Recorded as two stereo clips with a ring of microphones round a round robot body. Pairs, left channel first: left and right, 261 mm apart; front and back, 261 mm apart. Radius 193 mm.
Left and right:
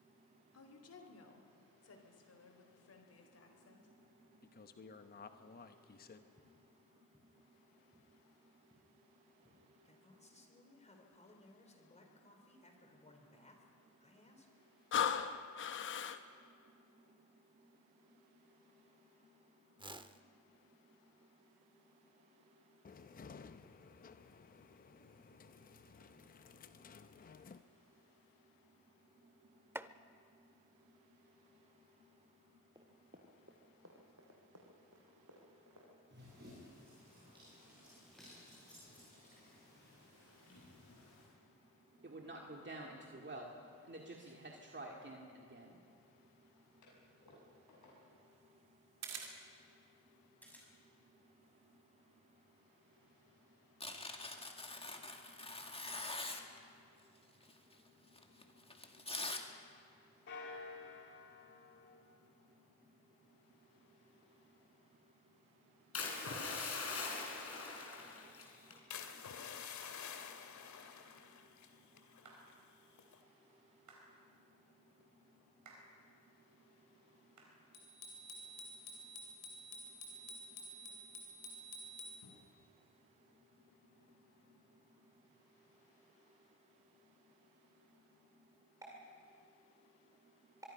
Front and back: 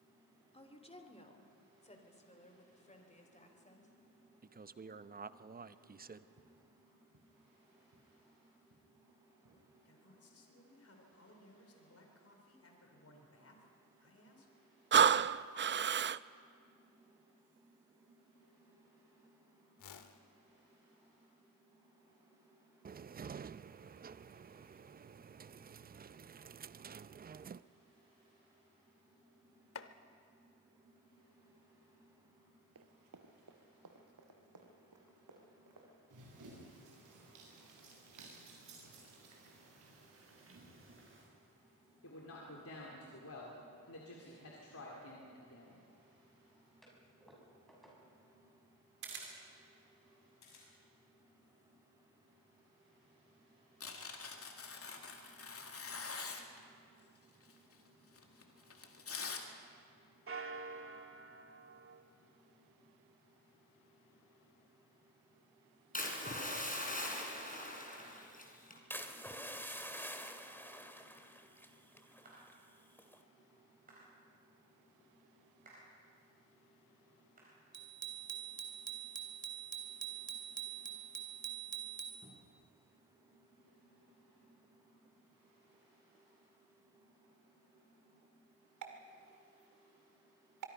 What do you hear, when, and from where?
0.5 s a woman speaking: 70° left, 2.5 m; by 3.9 s 60° left, 4.5 m
4.4 s a man speaking: 135° left, 0.9 m
6.4 s footsteps: 160° right, 3 m; by 9.6 s 175° right, 7.5 m
9.8 s a man speaking: 25° left, 4 m
14.9 s breathing: 130° left, 0.6 m
19.8 s a whoosh: 15° right, 0.9 m
22.9 s a cupboard door: 135° left, 0.5 m
29.8 s chopping: 10° right, 0.6 m
32.8 s running footsteps: 165° right, 1.1 m; by 35.9 s 140° right, 4.5 m
36.1 s running footsteps: 155° right, 6.5 m; by 41.3 s 135° left, 7 m
42.0 s a man speaking: 45° right, 2 m
46.8 s a toilet flushing: 90° left, 7 m
49.0 s a camera shutter: 125° right, 2 m
50.4 s a camera shutter: 5° left, 6.5 m
53.8 s tearing paper: 25° left, 2 m
60.3 s a bell: 145° left, 2 m
65.9 s a splash: 60° left, 4.5 m
68.9 s a splash: 80° left, 2.0 m
72.2 s a clap: 115° right, 4 m
77.7 s a bicycle bell: 135° left, 2.5 m
82.2 s a cupboard door: 110° left, 5.5 m
88.8 s a pop: 170° right, 2.0 m